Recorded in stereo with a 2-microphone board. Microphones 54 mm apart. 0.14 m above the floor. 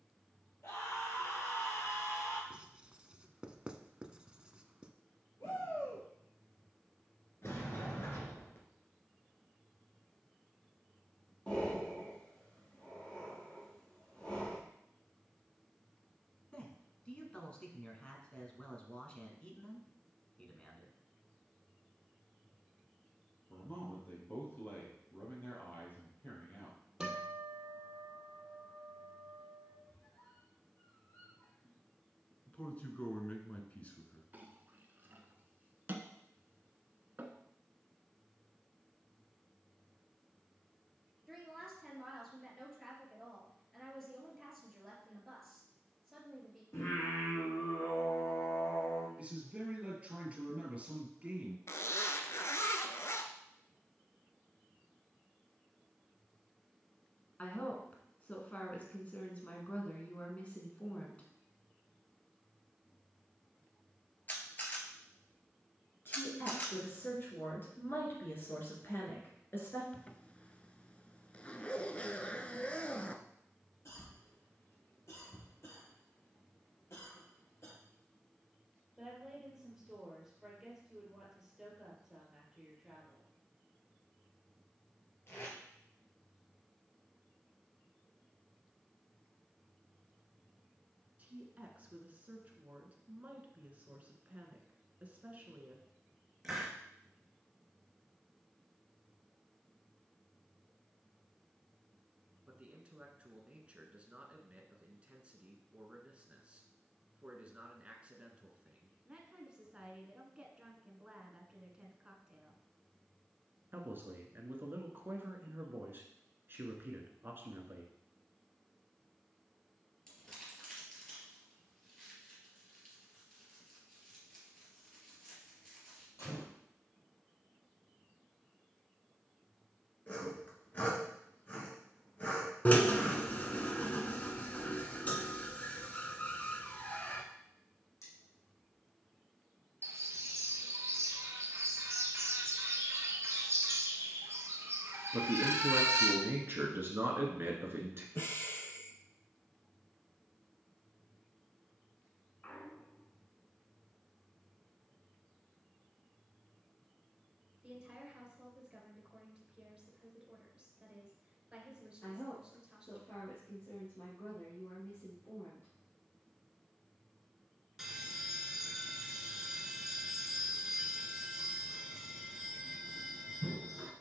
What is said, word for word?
Do you fellows keeping your hats as well as wash and eating them? He demanded. For a moment, they both lay, rubbing their eyes and peering out. Why don't you go and make my peace with her? During the last ten miles, we met no traffic at all, and I was the only passenger left in the bus. Suddenly, the beep... This is very like trying to remember some game. I hope, so far as concerns my brother, you are misinformed. T X with a search warrant might be a source of panic, especially... But I've laid in some stores, for I guessed you would want to stoke up some after your travel. T X with a search warrant might be a source of panic, especially if... But the intellectual nature does not admit of intensity or remissness, for it is not an accidental thing. In that kind of society, they don't get drunk and blab after their tenth cocktail. Helplessly, and with a little quiver in her voice, she repeated obstinately. But the intellectual nature does not admit of int- The entire household was governed according to Pierre's supposed orders. That is, by his wishes. I hope, so far as concerns my brother, you are misinformed.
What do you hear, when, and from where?
0.6 s a scream: 55° left (ahead or behind), 3 m; by 2.4 s 65° left (ahead or behind), 2.5 m
2.5 s writing: 20° right (ahead or behind), 0.6 m
5.4 s a shout: 65° left (ahead or behind), 3 m
7.4 s a sliding door: 50° left (ahead or behind), 1.7 m
11.5 s breathing: 30° left (ahead or behind), 2 m
16.5 s a man speaking: 20° left (ahead or behind), 1.5 m
23.5 s a man speaking: 35° left (ahead or behind), 3 m
27.0 s a guitar: 10° right (ahead or behind), 2.5 m
29.9 s a squeak: 60° left (ahead or behind), 2.5 m
32.5 s a man speaking: 30° left (ahead or behind), 1.3 m
34.3 s a clink: 40° right (ahead or behind), 1.0 m
41.3 s a woman speaking: centre (ahead or behind), 3 m
46.7 s singing: 60° left (ahead or behind), 2 m
49.2 s a man speaking: 25° right (ahead or behind), 2.5 m
51.7 s a zipper: 60° left (ahead or behind), 0.7 m
57.4 s a woman speaking: 25° left (ahead or behind), 1.3 m
64.3 s a camera shutter: 35° left (ahead or behind), 1.5 m
66.0 s a woman speaking: 45° left (ahead or behind), 2.5 m
69.9 s a zipper: 25° left (ahead or behind), 0.6 m
73.8 s a cough: 55° left (ahead or behind), 3 m
79.0 s a woman speaking: 10° right (ahead or behind), 3 m
85.3 s tape being pulled: 45° left (ahead or behind), 3.5 m
91.2 s a woman speaking: 30° right (ahead or behind), 1.6 m
96.4 s a hiss: 5° right (ahead or behind), 2 m
102.5 s a man speaking: 25° right (ahead or behind), 1.4 m
109.0 s a woman speaking: 15° right (ahead or behind), 1.4 m
113.7 s a man speaking: 45° right (ahead or behind), 1.4 m
120.1 s crumpling: 10° left (ahead or behind), 3 m
126.2 s a gunshot: 70° left (ahead or behind), 4.5 m
130.1 s sawing: 30° left (ahead or behind), 2.5 m
132.7 s a drill: 30° left (ahead or behind), 1.0 m
138.0 s cutlery clinking: 60° left (ahead or behind), 4.5 m
139.8 s a bird: 55° right (ahead or behind), 1.0 m
145.1 s a man speaking: 45° right (ahead or behind), 1.5 m
148.2 s breathing: 45° left (ahead or behind), 0.9 m
152.4 s a clunk: 35° left (ahead or behind), 0.9 m
157.6 s a woman speaking: 15° right (ahead or behind), 2.5 m
162.0 s a woman speaking: 40° left (ahead or behind), 2.5 m
167.8 s a bell: 10° right (ahead or behind), 1.2 m